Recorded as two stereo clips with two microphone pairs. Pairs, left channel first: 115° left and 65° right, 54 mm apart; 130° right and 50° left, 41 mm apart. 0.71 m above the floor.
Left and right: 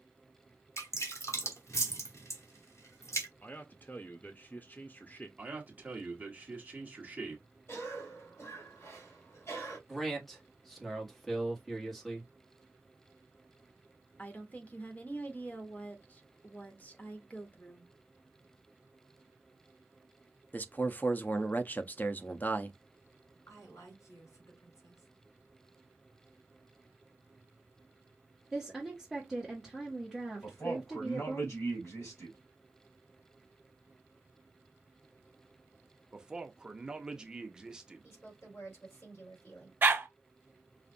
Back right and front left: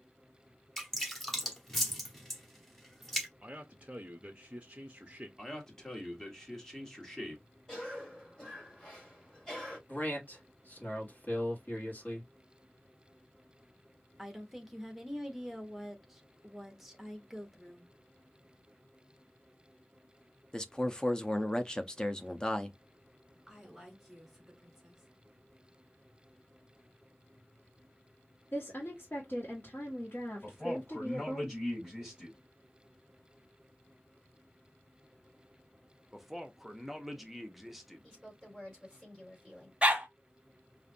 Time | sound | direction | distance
0.8 | dripping | 140° left | 1.1 m
3.4 | a man speaking | 80° left | 0.5 m
5.4 | a man speaking | 60° right | 1.2 m
7.7 | a cough | 150° left | 3 m
9.9 | a man speaking | 155° right | 1.5 m
14.2 | a woman speaking | 125° left | 0.9 m
20.5 | a man speaking | 160° left | 0.5 m
23.5 | a woman speaking | 140° left | 3.5 m
28.5 | a woman speaking | 155° right | 1.4 m
30.4 | a man speaking | 145° left | 3 m
36.1 | a man speaking | 25° right | 0.7 m
38.0 | a woman speaking | 155° left | 2.5 m
39.8 | a dog barking | 15° right | 0.9 m